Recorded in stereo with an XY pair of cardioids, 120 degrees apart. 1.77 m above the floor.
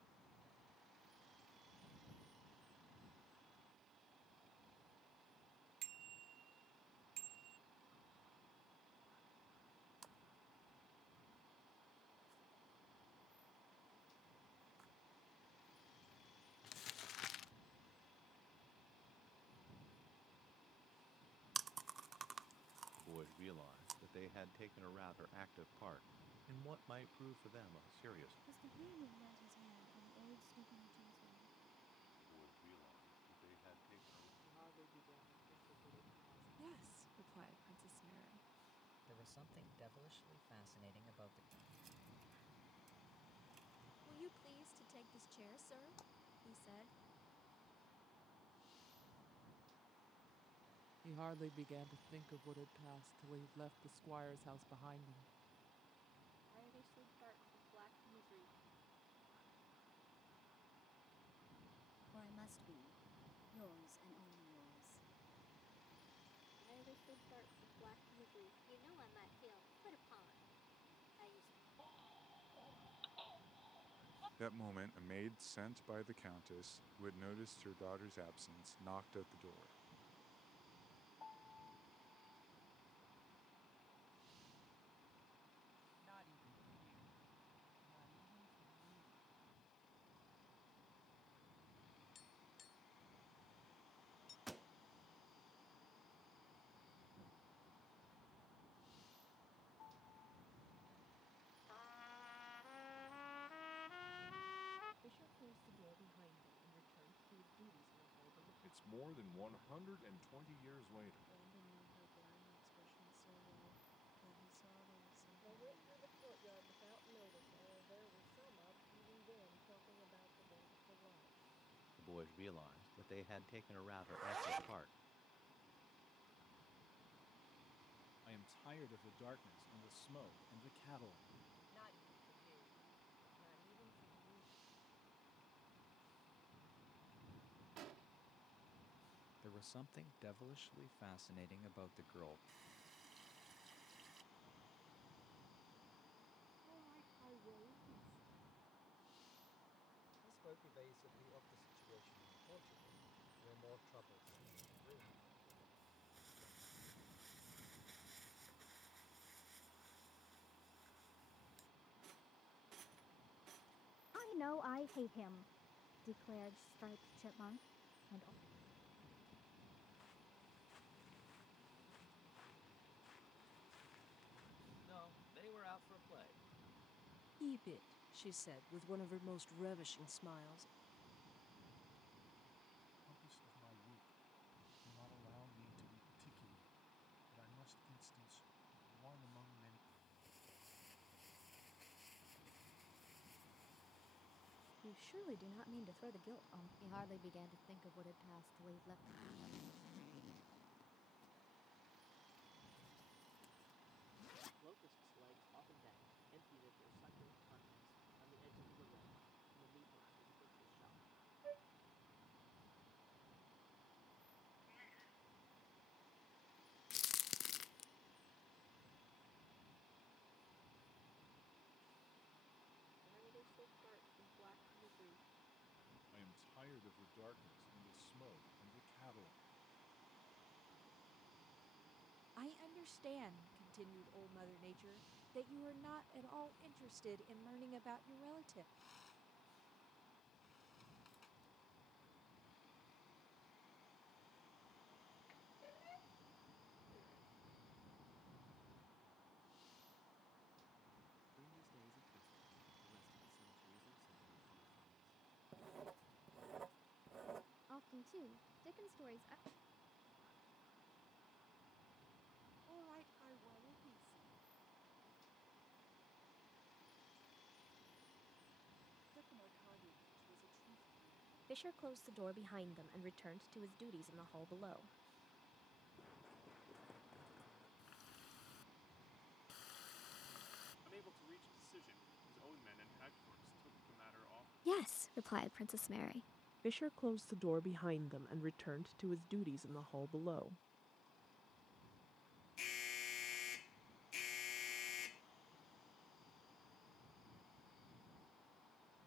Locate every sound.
5.8 s a bicycle bell: 60° right; by 7.6 s 70° right
10.0 s a splash: 35° right
16.6 s crumpling: 55° left
21.6 s chewing: 40° right
23.0 s a man speaking: 65° right
28.5 s a woman speaking: 65° right
32.2 s a man speaking: 65° left
34.4 s a woman speaking: 5° left
36.6 s a woman speaking: 25° right
39.1 s a man speaking: 15° right
41.5 s keys jangling: 50° right
44.1 s a woman speaking: 25° left
46.0 s a splash: 65° left
51.0 s a woman speaking: 40° right
56.5 s a woman speaking: 50° right
62.1 s a woman speaking: 25° left
66.6 s a woman speaking: 40° left
68.7 s a woman speaking: 55° left
71.8 s a baby crying: straight ahead
74.4 s a man speaking: 35° right
81.2 s a piano: 25° left
86.0 s a woman speaking: 15° right
92.2 s tapping: 45° left
94.5 s a pop: 10° right
99.8 s a piano: 55° left
101.7 s a trumpet: 40° left
105.0 s a woman speaking: 30° right
108.6 s a man speaking: 20° left
111.3 s a woman speaking: 5° left
115.4 s a woman speaking: 10° right
122.0 s a man speaking: 10° left
124.0 s a zipper: 35° right
128.2 s a man speaking: 40° left
131.7 s a woman speaking: 35° left
137.8 s an explosion: 70° right
139.4 s a man speaking: 50° left
142.5 s a running tap: 40° right
146.6 s a woman speaking: 40° right
150.2 s a man speaking: 50° left
154.3 s keys jangling: 25° right
155.8 s crumpling: 20° right
162.0 s a rattle: 55° right
164.1 s a woman speaking: 40° left
168.4 s footsteps: 40° left
174.8 s a man speaking: 55° left
177.4 s a woman speaking: 35° left
183.1 s a man speaking: 25° left
189.9 s crumpling: 10° left
194.8 s a woman speaking: straight ahead
196.8 s a woman speaking: 25° left
199.1 s a zipper: 55° left
204.6 s a man speaking: 50° right
211.4 s a flute: 50° right
214.7 s a cat meowing: 10° left
216.9 s a crack: 55° left
223.1 s a woman speaking: 30° right
226.1 s a man speaking: 30° left
232.4 s a woman speaking: 45° right
238.7 s a rattle: 30° left
245.3 s a squeak: 50° left
251.4 s a man speaking: 10° right
255.5 s writing: 35° right
257.7 s a woman speaking: 10° right
259.5 s a snare drum: 60° right
262.7 s a woman speaking: 45° right
269.1 s a woman speaking: 55° right
271.5 s a woman speaking: 20° right
276.0 s running footsteps: 15° left
277.8 s a running tap: 65° left
280.9 s a man speaking: 10° left
284.6 s a woman speaking: 35° left
286.6 s a woman speaking: 5° right
292.6 s an alarm: 55° left